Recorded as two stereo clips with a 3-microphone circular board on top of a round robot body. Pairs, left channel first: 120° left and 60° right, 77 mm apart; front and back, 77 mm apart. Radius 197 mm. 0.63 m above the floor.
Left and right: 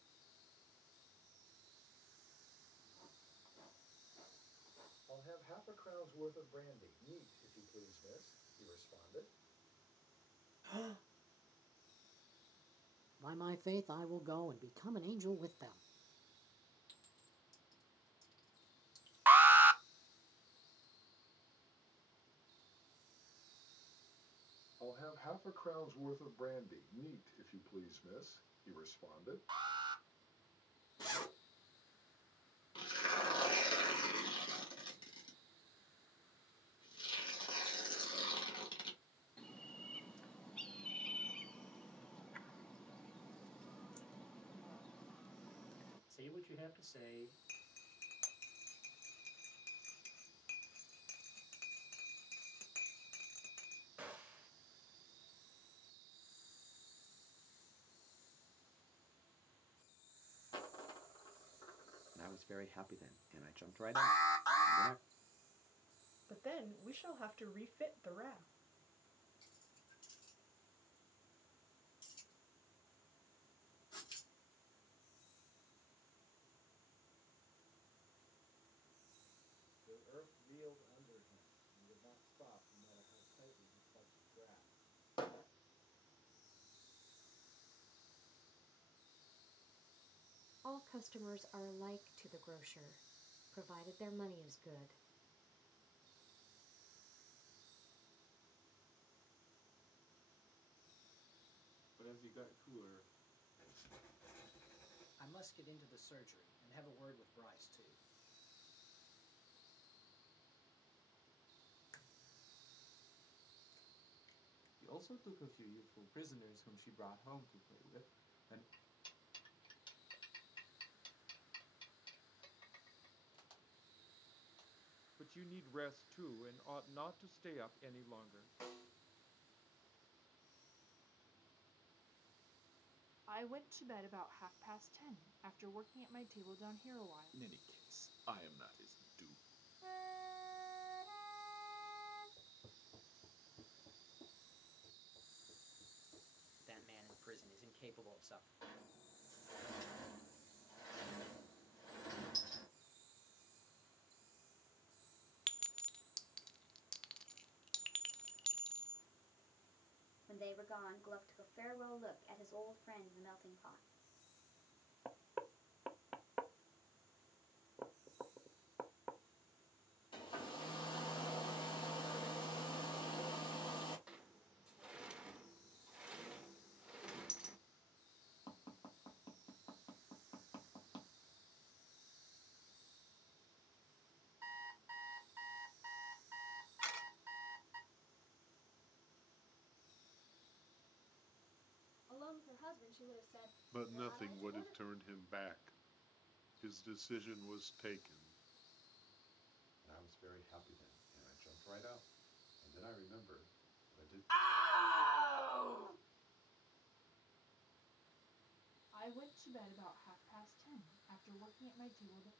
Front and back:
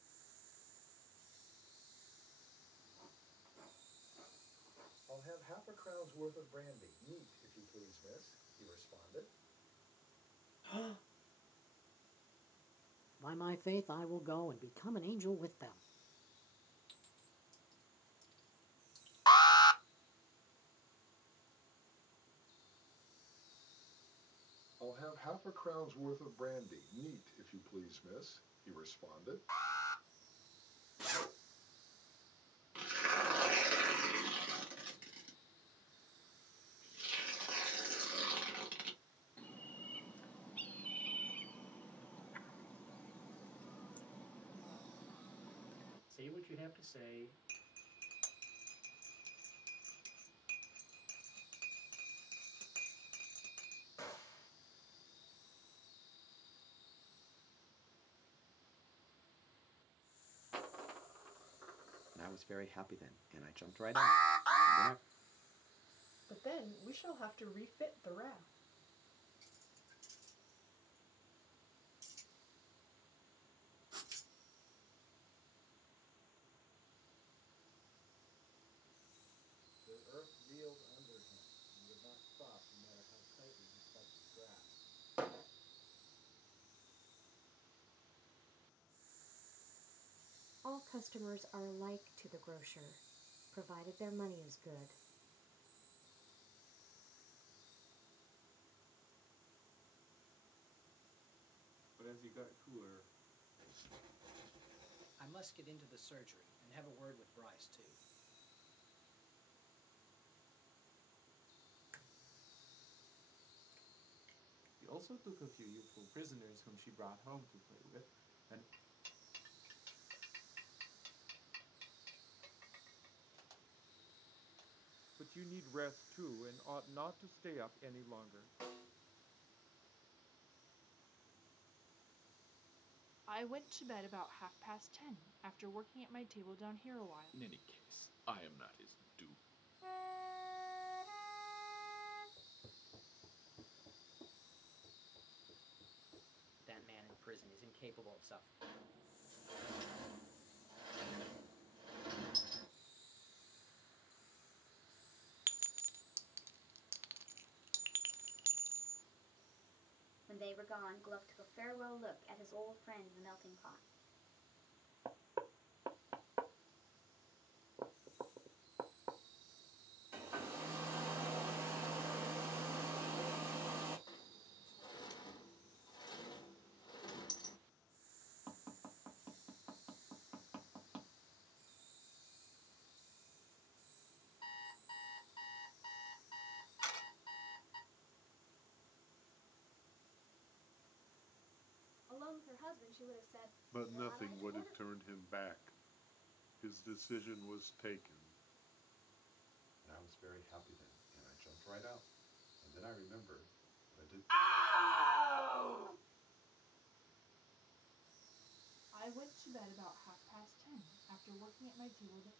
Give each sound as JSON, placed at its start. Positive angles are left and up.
{"t": 2.7, "sound": "footsteps", "azimuth_deg": 160, "distance_m": 0.8}
{"t": 5.1, "sound": "a man speaking", "azimuth_deg": 90, "distance_m": 2.5}
{"t": 10.6, "sound": "a gasp", "azimuth_deg": -15, "distance_m": 0.5}
{"t": 13.2, "sound": "a man speaking", "azimuth_deg": -45, "distance_m": 0.6}
{"t": 16.9, "sound": "a clink", "azimuth_deg": 85, "distance_m": 2.0}
{"t": 19.3, "sound": "an alarm", "azimuth_deg": 5, "distance_m": 0.5}
{"t": 24.8, "sound": "a man speaking", "azimuth_deg": 85, "distance_m": 1.7}
{"t": 29.5, "sound": "an alarm", "azimuth_deg": -50, "distance_m": 0.7}
{"t": 31.0, "sound": "a zipper", "azimuth_deg": 95, "distance_m": 1.7}
{"t": 32.8, "sound": "tearing paper", "azimuth_deg": 110, "distance_m": 1.2}
{"t": 39.4, "sound": "a bird", "azimuth_deg": 50, "distance_m": 0.6}
{"t": 46.1, "sound": "a man speaking", "azimuth_deg": 75, "distance_m": 2.5}
{"t": 47.5, "sound": "cutlery clinking", "azimuth_deg": 180, "distance_m": 1.1}
{"t": 54.0, "sound": "a gunshot", "azimuth_deg": 5, "distance_m": 0.9}
{"t": 60.5, "sound": "a dropped coin", "azimuth_deg": 95, "distance_m": 1.0}
{"t": 62.1, "sound": "a man speaking", "azimuth_deg": -105, "distance_m": 0.6}
{"t": 64.0, "sound": "an alarm", "azimuth_deg": 75, "distance_m": 1.6}
{"t": 66.3, "sound": "a woman speaking", "azimuth_deg": 5, "distance_m": 1.0}
{"t": 69.4, "sound": "keys jangling", "azimuth_deg": 130, "distance_m": 1.7}
{"t": 73.9, "sound": "writing", "azimuth_deg": 145, "distance_m": 1.1}
{"t": 79.9, "sound": "a man speaking", "azimuth_deg": 115, "distance_m": 1.9}
{"t": 85.2, "sound": "hammering", "azimuth_deg": 105, "distance_m": 0.8}
{"t": 90.6, "sound": "a woman speaking", "azimuth_deg": -135, "distance_m": 0.7}
{"t": 102.0, "sound": "a man speaking", "azimuth_deg": 120, "distance_m": 2.0}
{"t": 103.6, "sound": "writing", "azimuth_deg": -175, "distance_m": 1.2}
{"t": 105.2, "sound": "a man speaking", "azimuth_deg": 95, "distance_m": 1.2}
{"t": 111.9, "sound": "a crack", "azimuth_deg": 125, "distance_m": 0.8}
{"t": 114.8, "sound": "a man speaking", "azimuth_deg": 140, "distance_m": 1.0}
{"t": 118.7, "sound": "cutlery clinking", "azimuth_deg": 115, "distance_m": 1.3}
{"t": 123.3, "sound": "a crack", "azimuth_deg": 130, "distance_m": 1.7}
{"t": 125.2, "sound": "a woman speaking", "azimuth_deg": -160, "distance_m": 0.5}
{"t": 128.6, "sound": "a snare drum", "azimuth_deg": 70, "distance_m": 2.5}
{"t": 133.3, "sound": "a woman speaking", "azimuth_deg": -100, "distance_m": 0.6}
{"t": 137.3, "sound": "a man speaking", "azimuth_deg": -60, "distance_m": 0.7}
{"t": 139.8, "sound": "a flute", "azimuth_deg": -100, "distance_m": 0.8}
{"t": 142.4, "sound": "footsteps", "azimuth_deg": -70, "distance_m": 0.6}
{"t": 146.6, "sound": "a man speaking", "azimuth_deg": -130, "distance_m": 0.8}
{"t": 148.6, "sound": "a sliding door", "azimuth_deg": 165, "distance_m": 1.1}
{"t": 155.5, "sound": "a clink", "azimuth_deg": -170, "distance_m": 0.5}
{"t": 160.3, "sound": "a woman speaking", "azimuth_deg": 75, "distance_m": 2.5}
{"t": 165.1, "sound": "knocking", "azimuth_deg": -150, "distance_m": 0.7}
{"t": 170.1, "sound": "a hair dryer", "azimuth_deg": 115, "distance_m": 0.9}
{"t": 174.1, "sound": "a sliding door", "azimuth_deg": 20, "distance_m": 0.6}
{"t": 178.5, "sound": "tapping", "azimuth_deg": 105, "distance_m": 1.3}
{"t": 184.4, "sound": "an alarm clock", "azimuth_deg": 5, "distance_m": 0.5}
{"t": 186.8, "sound": "a camera shutter", "azimuth_deg": 55, "distance_m": 1.9}
{"t": 192.1, "sound": "a woman speaking", "azimuth_deg": 120, "distance_m": 2.0}
{"t": 193.7, "sound": "a man speaking", "azimuth_deg": 20, "distance_m": 0.7}
{"t": 199.8, "sound": "a man speaking", "azimuth_deg": 90, "distance_m": 3.0}
{"t": 204.3, "sound": "a scream", "azimuth_deg": 75, "distance_m": 2.5}
{"t": 208.9, "sound": "a woman speaking", "azimuth_deg": 145, "distance_m": 1.2}